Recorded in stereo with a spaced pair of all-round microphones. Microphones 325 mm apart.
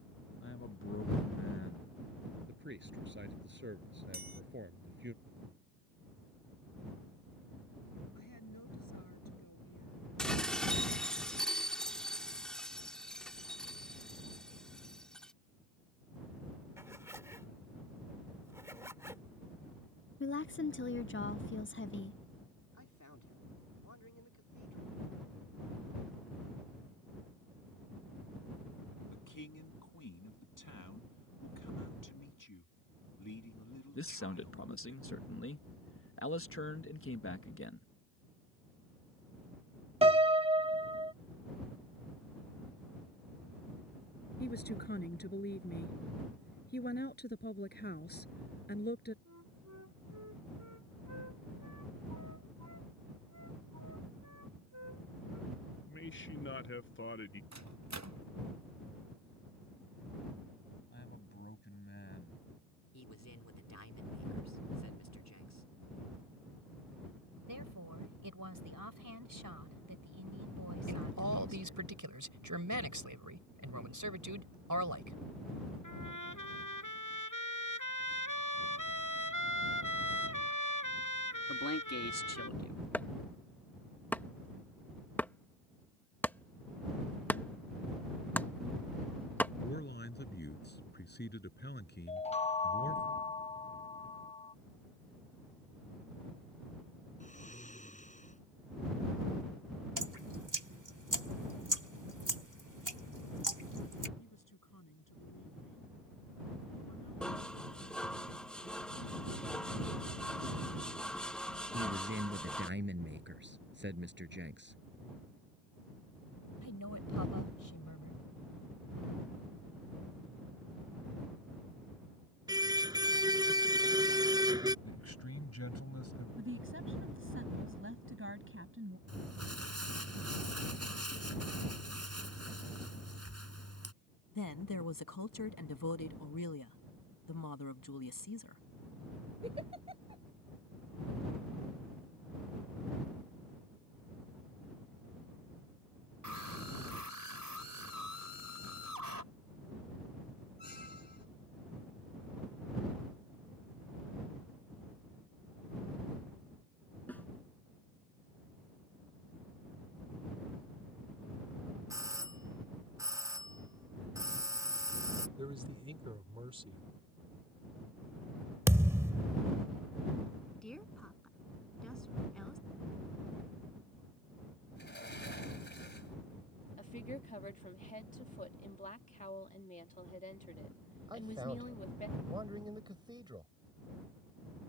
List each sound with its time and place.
0.4 s a man speaking: 40° left (ahead or behind)
2.5 s a man speaking: 35° right (ahead or behind)
4.1 s a chime: 30° right (ahead or behind)
8.2 s a woman speaking: 85° left
10.2 s dishes clattering: 5° left (ahead or behind)
16.8 s a zipper: 10° right (ahead or behind)
20.2 s a woman speaking: 40° left (ahead or behind)
22.7 s a man speaking: 60° left (ahead or behind)
29.1 s a man speaking: 70° left (ahead or behind)
34.0 s a man speaking: 40° left (ahead or behind)
40.0 s a piano: 20° right (ahead or behind)
44.4 s a woman speaking: 30° left (ahead or behind)
49.2 s a flute: 55° right (ahead or behind)
55.9 s a man speaking: 35° left (ahead or behind)
57.5 s a microwave: 55° right (ahead or behind)
60.9 s a man speaking: 30° left (ahead or behind)
62.9 s a man speaking: 55° left (ahead or behind)
67.5 s a woman speaking: 85° right
70.9 s a man speaking: 70° right (ahead or behind)
75.8 s a trumpet: 65° left (ahead or behind)
81.5 s a man speaking: 50° left (ahead or behind)
82.9 s chopping: 5° left (ahead or behind)
89.6 s a man speaking: 30° left (ahead or behind)
92.1 s a chime: 20° left (ahead or behind)
97.2 s snoring: 20° left (ahead or behind)
100.0 s dripping: 70° right (ahead or behind)
104.2 s a woman speaking: 80° left
107.2 s dishes clattering: 5° left (ahead or behind)
111.7 s a man speaking: 35° right (ahead or behind)
116.6 s a woman speaking: 75° left (ahead or behind)
122.5 s a car horn: 10° right (ahead or behind)
124.8 s a man speaking: 50° left (ahead or behind)
126.4 s a woman speaking: 40° right (ahead or behind)
129.1 s crumpling: 50° right (ahead or behind)
134.3 s a woman speaking: 80° left
139.4 s a giggle: 15° right (ahead or behind)
146.2 s a scream: 65° right (ahead or behind)
150.6 s a squeak: 30° left (ahead or behind)
157.1 s a snare drum: 5° left (ahead or behind)
161.9 s a doorbell: 10° right (ahead or behind)
165.4 s a man speaking: 15° right (ahead or behind)
168.7 s a thud: 10° right (ahead or behind)
170.6 s a woman speaking: centre (ahead or behind)
174.8 s a sliding door: 35° left (ahead or behind)
176.8 s a woman speaking: 25° left (ahead or behind)
181.1 s a man speaking: 15° right (ahead or behind)